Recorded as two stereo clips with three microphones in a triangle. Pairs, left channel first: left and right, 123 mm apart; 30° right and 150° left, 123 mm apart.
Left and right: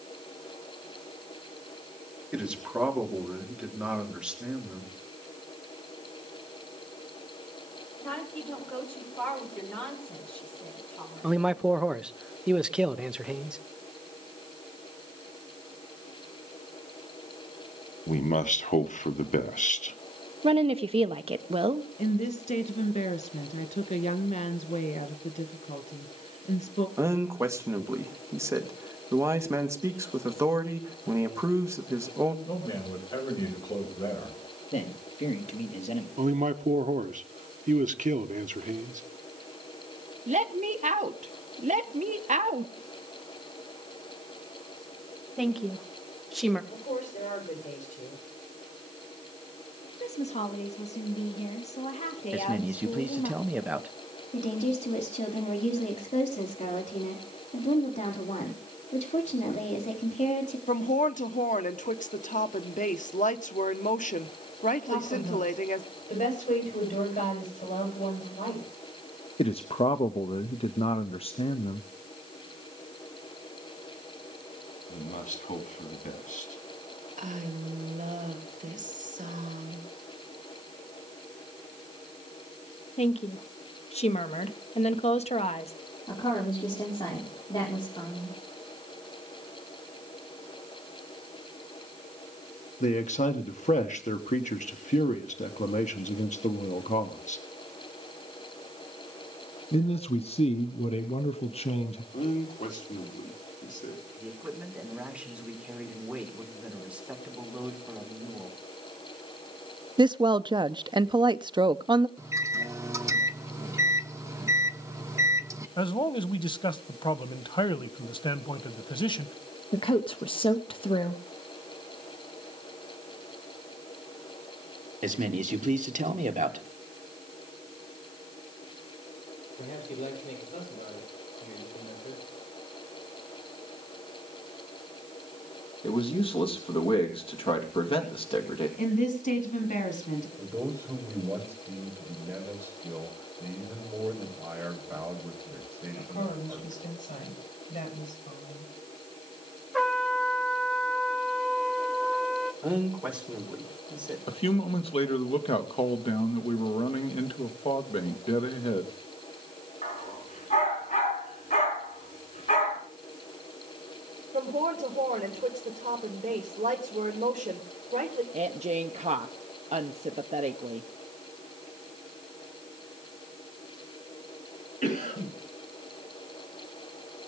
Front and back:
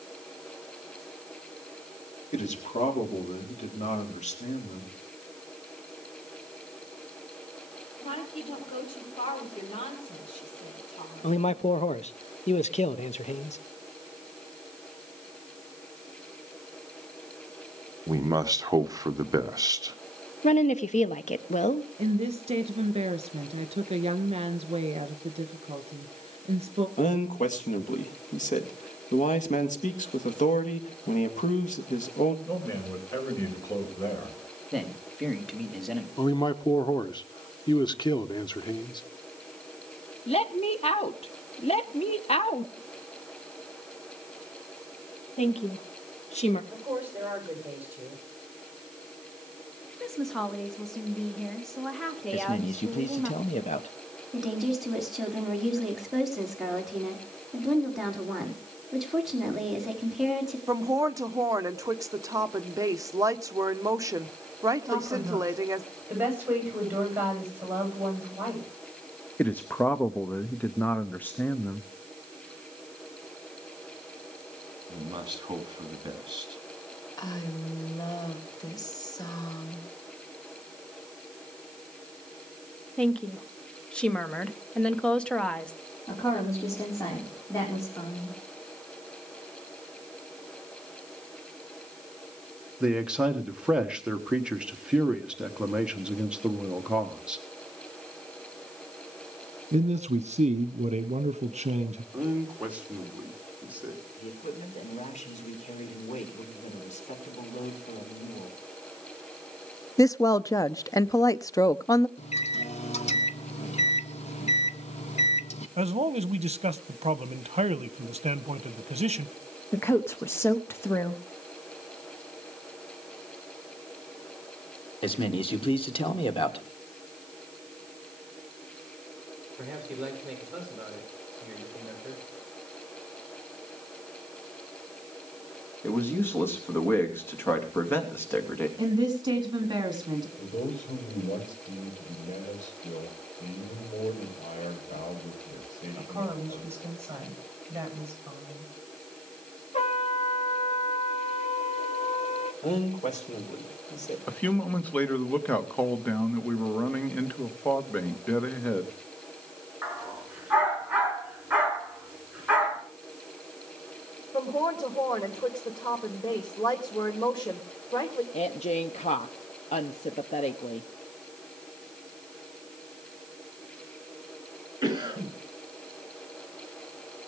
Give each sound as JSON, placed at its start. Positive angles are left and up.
{"t": 2.3, "sound": "a man speaking", "azimuth_deg": -10, "distance_m": 4.0}
{"t": 8.0, "sound": "a woman speaking", "azimuth_deg": 15, "distance_m": 6.5}
{"t": 11.2, "sound": "a man speaking", "azimuth_deg": -5, "distance_m": 0.8}
{"t": 18.1, "sound": "a man speaking", "azimuth_deg": 90, "distance_m": 1.0}
{"t": 20.4, "sound": "a woman speaking", "azimuth_deg": -50, "distance_m": 1.0}
{"t": 22.0, "sound": "a woman speaking", "azimuth_deg": 115, "distance_m": 1.8}
{"t": 27.0, "sound": "a man speaking", "azimuth_deg": -20, "distance_m": 2.0}
{"t": 32.5, "sound": "a man speaking", "azimuth_deg": 35, "distance_m": 6.0}
{"t": 34.7, "sound": "a man speaking", "azimuth_deg": 60, "distance_m": 2.5}
{"t": 36.2, "sound": "a man speaking", "azimuth_deg": -85, "distance_m": 1.1}
{"t": 40.3, "sound": "a woman speaking", "azimuth_deg": -70, "distance_m": 1.3}
{"t": 45.4, "sound": "a woman speaking", "azimuth_deg": 0, "distance_m": 2.0}
{"t": 46.7, "sound": "a woman speaking", "azimuth_deg": 75, "distance_m": 7.0}
{"t": 50.0, "sound": "a woman speaking", "azimuth_deg": 55, "distance_m": 2.0}
{"t": 52.3, "sound": "a man speaking", "azimuth_deg": -10, "distance_m": 0.9}
{"t": 54.3, "sound": "a woman speaking", "azimuth_deg": 60, "distance_m": 4.0}
{"t": 60.7, "sound": "a woman speaking", "azimuth_deg": 85, "distance_m": 1.0}
{"t": 64.9, "sound": "a woman speaking", "azimuth_deg": 75, "distance_m": 9.5}
{"t": 69.4, "sound": "a man speaking", "azimuth_deg": 45, "distance_m": 0.7}
{"t": 74.9, "sound": "a man speaking", "azimuth_deg": 95, "distance_m": 3.0}
{"t": 77.2, "sound": "a woman speaking", "azimuth_deg": -90, "distance_m": 2.0}
{"t": 83.0, "sound": "a woman speaking", "azimuth_deg": 50, "distance_m": 1.3}
{"t": 86.1, "sound": "a woman speaking", "azimuth_deg": 35, "distance_m": 4.5}
{"t": 92.8, "sound": "a man speaking", "azimuth_deg": 65, "distance_m": 1.3}
{"t": 99.7, "sound": "a man speaking", "azimuth_deg": 125, "distance_m": 1.2}
{"t": 102.1, "sound": "a man speaking", "azimuth_deg": 70, "distance_m": 3.0}
{"t": 104.2, "sound": "a man speaking", "azimuth_deg": -10, "distance_m": 4.5}
{"t": 110.0, "sound": "a woman speaking", "azimuth_deg": -70, "distance_m": 0.6}
{"t": 112.2, "sound": "a microwave", "azimuth_deg": -25, "distance_m": 1.1}
{"t": 115.8, "sound": "a man speaking", "azimuth_deg": 130, "distance_m": 0.9}
{"t": 119.7, "sound": "a woman speaking", "azimuth_deg": 40, "distance_m": 1.0}
{"t": 125.0, "sound": "a man speaking", "azimuth_deg": -75, "distance_m": 2.0}
{"t": 129.6, "sound": "a man speaking", "azimuth_deg": 70, "distance_m": 7.5}
{"t": 135.8, "sound": "a man speaking", "azimuth_deg": 40, "distance_m": 3.0}
{"t": 138.8, "sound": "a woman speaking", "azimuth_deg": 95, "distance_m": 4.0}
{"t": 140.4, "sound": "a man speaking", "azimuth_deg": -20, "distance_m": 6.5}
{"t": 145.9, "sound": "a woman speaking", "azimuth_deg": 80, "distance_m": 8.5}
{"t": 149.7, "sound": "a trumpet", "azimuth_deg": 0, "distance_m": 1.0}
{"t": 152.6, "sound": "a man speaking", "azimuth_deg": -10, "distance_m": 6.5}
{"t": 154.3, "sound": "a man speaking", "azimuth_deg": 45, "distance_m": 1.6}
{"t": 159.8, "sound": "a dog barking", "azimuth_deg": 70, "distance_m": 5.5}
{"t": 164.3, "sound": "a woman speaking", "azimuth_deg": -85, "distance_m": 2.0}
{"t": 168.3, "sound": "a woman speaking", "azimuth_deg": -60, "distance_m": 0.9}
{"t": 174.8, "sound": "a cough", "azimuth_deg": 90, "distance_m": 8.0}